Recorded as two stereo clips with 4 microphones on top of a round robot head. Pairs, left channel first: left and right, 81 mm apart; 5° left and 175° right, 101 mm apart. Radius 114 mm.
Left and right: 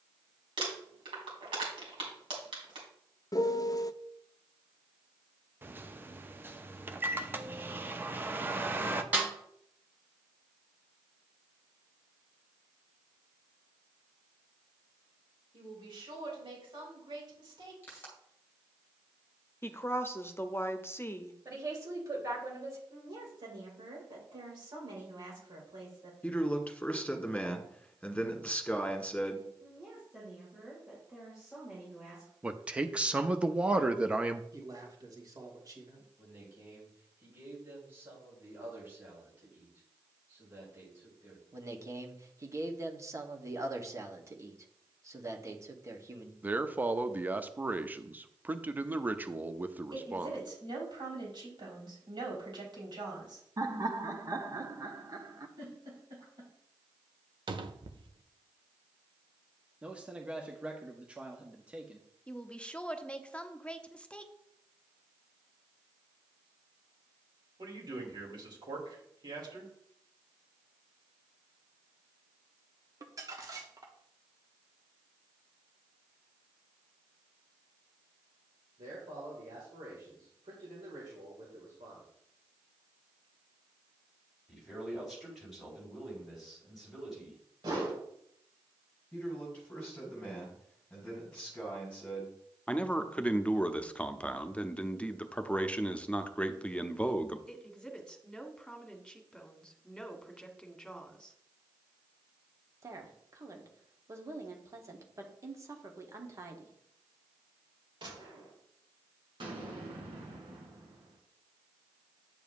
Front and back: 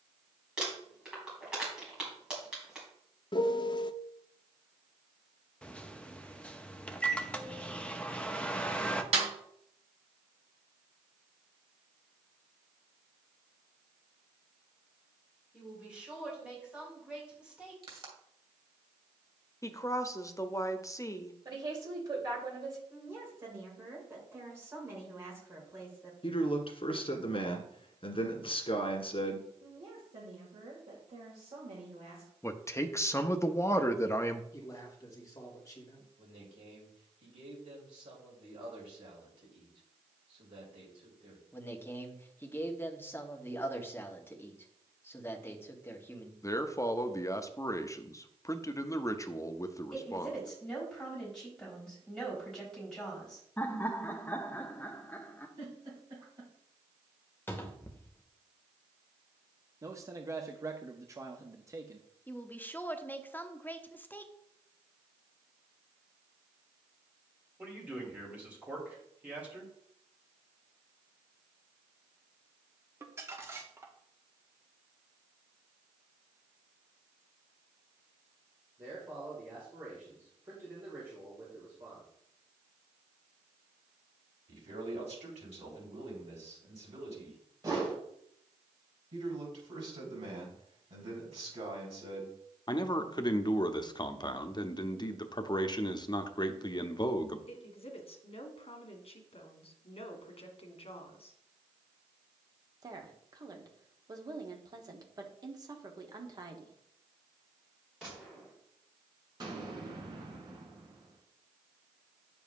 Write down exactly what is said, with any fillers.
He will be sure to make some great mistake. He crosses the wide sea. But he hastily put back one of his. "Mm, yes," said the emperor, "but there are so many who ask for a place that." Peter looked first at the man and then at the sky and said, "Mm, yes," said the emperor, "but there are so many who ask." "But take some of the water that I am." He laughed as he saw what she meant. When they came, he gave them some of the other salad to eat, so that they took their When they came, he gave them some of the other salad to eat, so that they took their human. There followed the aspirations, printed in the ritual with the It response. exhibits no prominent cheekbones, no projecting jaws. No stenographic record of the trial had been taken. He will be sure to make some great mistake. "What are you doing here, Missus Cork?" he asked her. There followed the aspirations, printed in the ritual with the response. He fairly outstripped himself in willingness and civility. Peter looked first at the man and then at the sky and said, "I never could endure this compound, and indeed the preparation is not greatly in vogue." It exhibits no prominent cheekbones, no projecting jaws. Sarah, colored, was willing and pleasant, but insufferably untidy.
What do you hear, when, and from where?
0.6 s crumpling: 95° right, 2.5 m
3.3 s a piano: 45° left, 0.5 m
5.6 s a microwave: 65° right, 0.9 m
9.1 s a snare drum: 160° right, 1.9 m
15.5 s a woman speaking: 100° right, 3 m
17.8 s a pop: 155° left, 2.5 m
19.6 s a woman speaking: 45° left, 0.9 m
21.4 s a woman speaking: 130° right, 3.5 m
22.9 s a woman speaking: 115° right, 2.5 m
26.2 s a man speaking: 15° left, 1.6 m
29.6 s a woman speaking: 170° right, 2.5 m
32.4 s a man speaking: 25° right, 0.7 m
34.5 s a man speaking: 55° right, 2.5 m
36.2 s a man speaking: 155° right, 3.5 m
41.5 s a man speaking: 60° right, 1.3 m
46.4 s a man speaking: 35° right, 0.7 m
49.9 s a woman speaking: 85° right, 4 m
53.6 s laughter: 65° right, 1.2 m
55.6 s a giggle: 130° right, 3 m
57.5 s a cupboard door: 70° right, 0.7 m
59.8 s a man speaking: 155° right, 0.9 m
62.3 s a woman speaking: 40° left, 0.9 m
67.6 s a man speaking: 105° right, 2.5 m
73.0 s crumpling: 120° right, 1.2 m
78.8 s a man speaking: 115° right, 2.5 m
84.5 s a man speaking: straight behind, 5 m
87.6 s a whoosh: 120° right, 2 m
89.1 s a man speaking: 165° left, 4 m
92.7 s a man speaking: 20° left, 0.9 m
97.5 s a woman speaking: 10° left, 1.8 m
102.8 s a woman speaking: 135° right, 1.3 m
108.0 s a gunshot: 95° right, 5.5 m
109.4 s an explosion: 120° right, 1.4 m